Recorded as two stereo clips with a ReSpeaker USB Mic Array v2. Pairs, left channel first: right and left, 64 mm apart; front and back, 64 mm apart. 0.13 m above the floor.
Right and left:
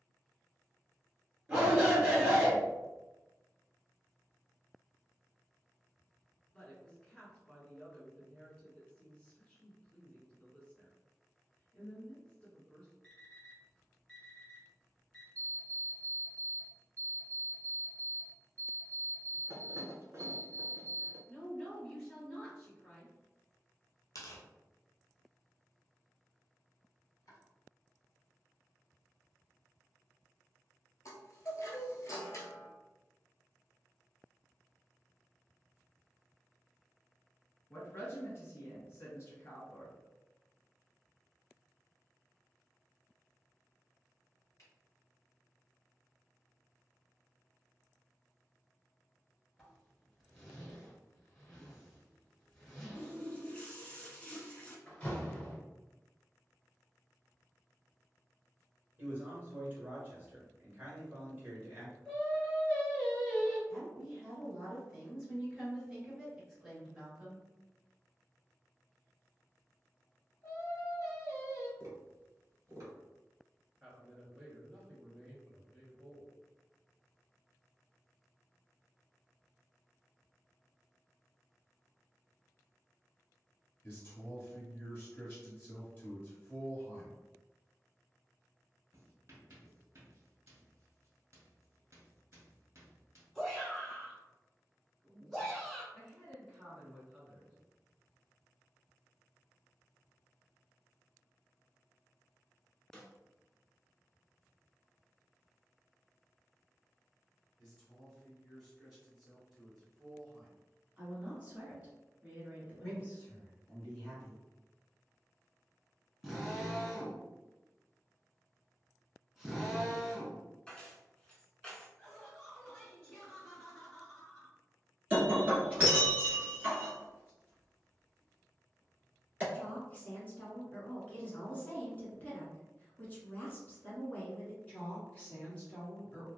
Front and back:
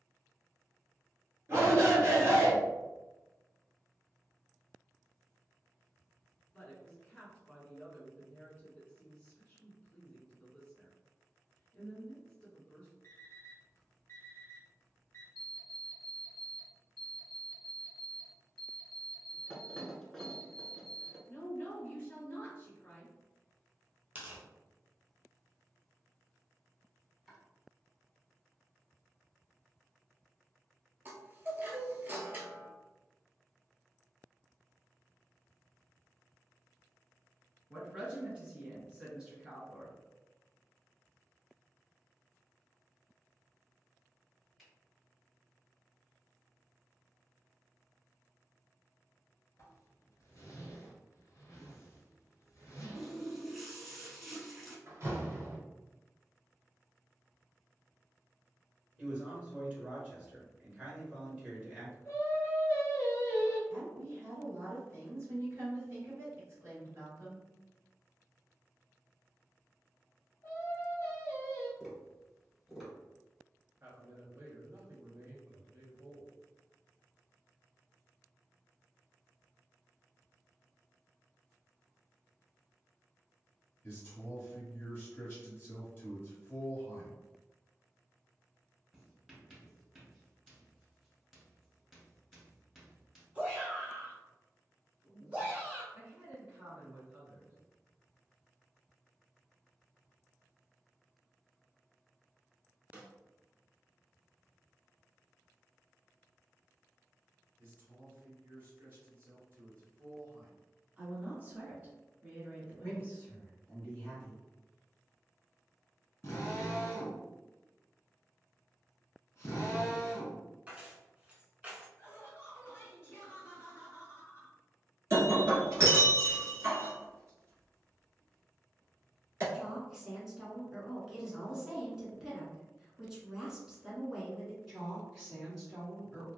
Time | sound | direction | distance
1.5 | a shout | 155° left | 1.7 m
6.5 | a woman speaking | 40° right | 1.1 m
13.0 | an alarm clock | 25° right | 1.1 m
15.3 | an alarm clock | 90° left | 0.7 m
21.3 | a woman speaking | 40° right | 1.7 m
24.1 | tearing paper | 115° right | 0.9 m
27.3 | chopping | 90° right | 1.7 m
31.1 | a chime | 120° right | 0.7 m
37.7 | a woman speaking | 115° right | 1.5 m
44.6 | a finger snap | 85° right | 1.9 m
49.6 | a zipper | 15° right | 1.2 m
53.0 | a running tap | 90° right | 0.8 m
54.9 | a door slam | 155° right | 1.2 m
59.0 | a man speaking | 125° left | 1.7 m
62.0 | singing | 15° right | 1.2 m
63.7 | a woman speaking | 160° left | 1.9 m
70.4 | singing | 50° right | 1.4 m
71.8 | tapping | 105° left | 1.6 m
73.8 | a man speaking | 175° left | 1.3 m
83.8 | a man speaking | 45° right | 1.9 m
88.9 | writing | 100° left | 1.2 m
93.3 | a shout | 175° right | 1.2 m
95.9 | a man speaking | 160° left | 1.1 m
102.9 | a snare drum | 165° right | 0.6 m
107.6 | a man speaking | 170° left | 1.9 m
111.0 | a woman speaking | 140° left | 1.2 m
112.8 | a man speaking | 45° right | 1.6 m
116.2 | a drill | 5° left | 1.3 m
120.7 | keys jangling | 145° right | 0.8 m
122.0 | laughter | 30° right | 2.0 m
125.1 | breaking glass | 150° left | 1.3 m
129.5 | a woman speaking | 105° right | 1.1 m
134.7 | a woman speaking | 95° right | 1.7 m